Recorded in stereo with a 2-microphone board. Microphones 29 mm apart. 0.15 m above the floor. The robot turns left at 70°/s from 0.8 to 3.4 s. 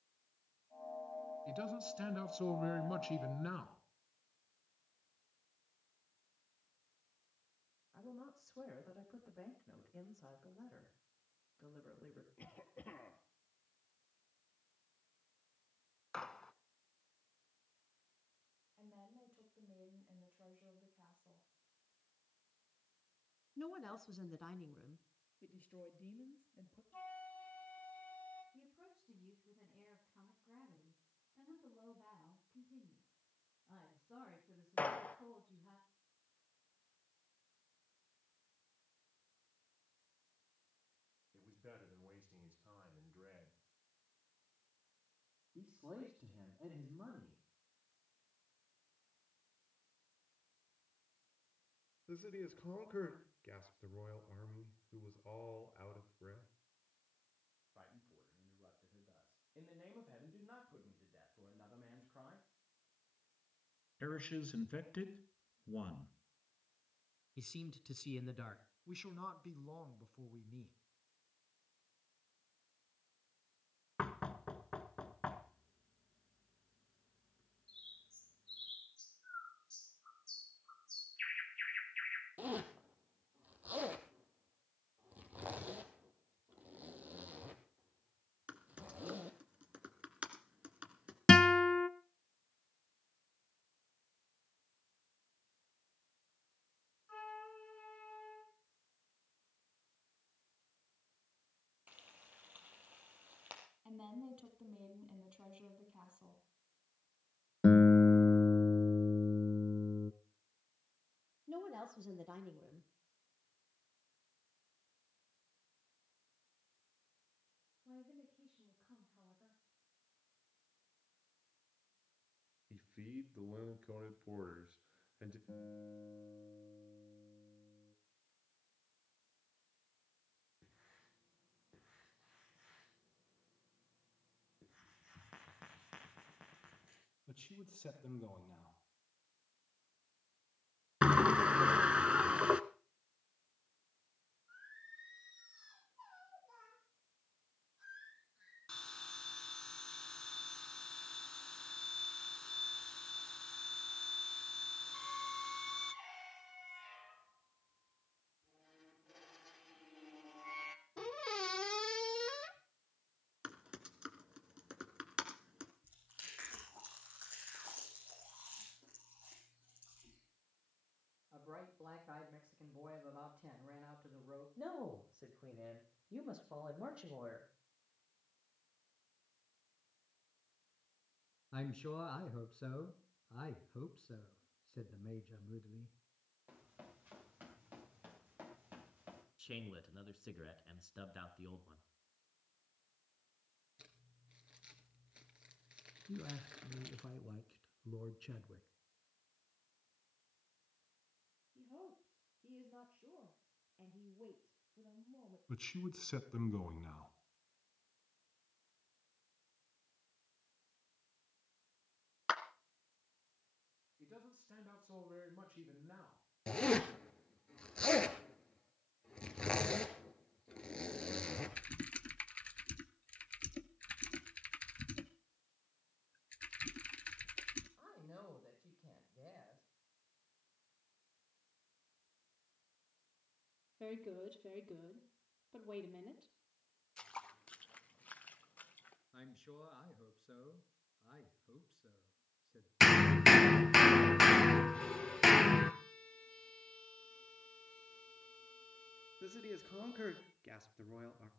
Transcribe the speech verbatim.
It doesn't stand out so very much even now. No one else was in the dining room. He approached the youth with an air of comic gravity, and with a low bow, continued. I am sorry for the severe cold you have. It was better than wasting his time in dread. Be slaves to him and his money. The city is conquered, gasped the royal army, who was all out of breath. Parishes infected? One. He seemed to see in the dark. We shall not be long before we meet. And then they took the maiden and the treasure of the castle. No one else was in the dining room. My vindication will come, however. Defeat the linen-coated porters and... But she would set them going now. A bright, black-eyed Mexican boy of about ten ran out to the road. No, said Queen Anne. You must fall in marching order. I'm sure I hope so. I hope so, said the Major moodily. Shane lit another cigarette and stubbed out the old one. You asked me if I liked Lord Chadwick. He hopes. He is not sure. And he waits for the moment. But she would set them going now. It doesn't stand out so very much even now. I know that you can't guess. Very good, very good. But wait a minute. I'm sure I hope so. I hope so, said... The city is conquered, gasped the royal army.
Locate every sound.
1.5 s a man speaking: 80° right, 1.7 m; by 3.8 s 140° left, 1.7 m
7.9 s a woman speaking: 5° right (ahead or behind), 7.5 m
12.4 s a cough: 70° left (ahead or behind), 3 m
16.1 s a gunshot: 20° left (ahead or behind), 0.6 m
18.8 s a woman speaking: 80° right, 10 m
23.6 s a woman speaking: 10° left (ahead or behind), 1.4 m
25.4 s a woman speaking: 60° left (ahead or behind), 3 m
26.9 s a flute: 65° left (ahead or behind), 4 m
28.5 s a woman speaking: 25° right (ahead or behind), 9.5 m
34.8 s a gunshot: 60° left (ahead or behind), 2 m
41.3 s a man speaking: 75° right (ahead or behind), 6.5 m
45.5 s a man speaking: 50° right (ahead or behind), 5 m
52.1 s a man speaking: 55° left (ahead or behind), 3 m
57.8 s a man speaking: 60° right (ahead or behind), 7.5 m
64.0 s a man speaking: 45° left (ahead or behind), 2 m
67.4 s a man speaking: 15° left (ahead or behind), 1.2 m
68.9 s a man speaking: 10° right (ahead or behind), 1.2 m
74.0 s knocking: 30° left (ahead or behind), 1.6 m
77.7 s a bird: 20° left (ahead or behind), 3.5 m
82.4 s a zipper: 75° right (ahead or behind), 1.8 m
88.5 s typing on a keyboard: 45° right (ahead or behind), 1.5 m
91.3 s a guitar: 25° left (ahead or behind), 0.6 m
97.1 s a flute: 40° left (ahead or behind), 1.9 m
101.9 s frying: 70° right (ahead or behind), 3 m
103.8 s a woman speaking: 40° right (ahead or behind), 5.5 m
107.6 s a guitar: 45° left (ahead or behind), 0.7 m
111.5 s a woman speaking: 60° right (ahead or behind), 4 m
117.8 s a woman speaking: 30° right (ahead or behind), 7 m
122.7 s a man speaking: 45° right (ahead or behind), 2.5 m
125.5 s a guitar: 60° left (ahead or behind), 3 m
130.6 s writing: 40° right (ahead or behind), 7.5 m
137.3 s a man speaking: 25° left (ahead or behind), 5 m
141.0 s a sliding door: 45° right (ahead or behind), 0.7 m
144.5 s singing: 30° right (ahead or behind), 7.5 m
148.7 s a bell: 20° left (ahead or behind), 1.4 m
154.9 s a squeak: 10° right (ahead or behind), 2 m
161.0 s a squeak: 30° left (ahead or behind), 1.0 m
163.4 s typing on a keyboard: 35° right (ahead or behind), 1.5 m
165.8 s chewing: 80° right, 6.5 m
171.3 s a man speaking: 65° right (ahead or behind), 8.5 m
174.6 s a man speaking: 35° right (ahead or behind), 5 m
181.5 s a man speaking: 30° left (ahead or behind), 1.4 m
186.5 s running footsteps: 90° right, 8.5 m; by 189.2 s 75° right (ahead or behind), 5.5 m
189.4 s a man speaking: 25° right (ahead or behind), 2 m
193.8 s crumpling: 40° right (ahead or behind), 2 m
196.1 s a man speaking: centre (ahead or behind), 1.3 m
201.6 s a woman speaking: 55° right (ahead or behind), 3 m
205.5 s a man speaking: 15° left (ahead or behind), 1.2 m
212.3 s a clap: 30° right (ahead or behind), 1.2 m
214.0 s a man speaking: 65° right (ahead or behind), 8 m
216.5 s a zipper: 30° left (ahead or behind), 2 m
221.5 s typing on a keyboard: 50° left (ahead or behind), 0.7 m
227.8 s a woman speaking: 50° right (ahead or behind), 7 m
233.8 s a woman speaking: 35° right (ahead or behind), 3.5 m
237.0 s footsteps: 30° left (ahead or behind), 2 m; by 239.0 s 85° left, 2 m
239.1 s a man speaking: 20° right (ahead or behind), 2.5 m
242.8 s hammering: 5° right (ahead or behind), 1.0 m
244.7 s a violin: 35° left (ahead or behind), 4 m
249.2 s a man speaking: 15° right (ahead or behind), 2.5 m